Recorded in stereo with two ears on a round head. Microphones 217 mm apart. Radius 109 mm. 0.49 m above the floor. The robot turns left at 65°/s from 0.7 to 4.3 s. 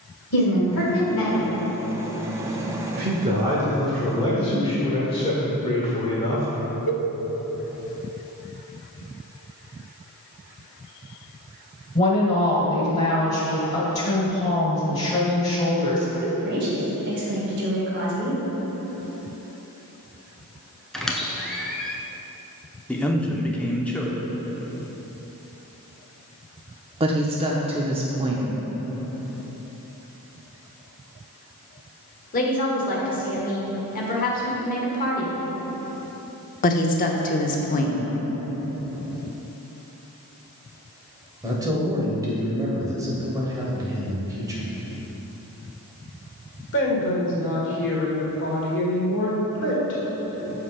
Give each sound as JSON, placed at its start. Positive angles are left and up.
{"t": 0.3, "sound": "a woman speaking", "azimuth_deg": 100, "distance_m": 2.0}
{"t": 3.0, "sound": "a man speaking", "azimuth_deg": -125, "distance_m": 1.3}
{"t": 6.9, "sound": "a cowbell", "side_deg": 65, "distance_m": 0.6}
{"t": 11.9, "sound": "a woman speaking", "side_deg": 30, "distance_m": 1.8}
{"t": 16.2, "sound": "a woman speaking", "side_deg": -50, "distance_m": 2.5}
{"t": 20.9, "sound": "a squeak", "side_deg": 0, "distance_m": 0.9}
{"t": 22.9, "sound": "a man speaking", "side_deg": 5, "distance_m": 0.8}
{"t": 27.0, "sound": "a woman speaking", "side_deg": -25, "distance_m": 0.7}
{"t": 32.3, "sound": "a woman speaking", "side_deg": 35, "distance_m": 1.7}
{"t": 36.6, "sound": "a woman speaking", "side_deg": 35, "distance_m": 0.9}
{"t": 41.4, "sound": "a man speaking", "side_deg": -15, "distance_m": 2.0}
{"t": 46.7, "sound": "a woman speaking", "side_deg": 50, "distance_m": 1.9}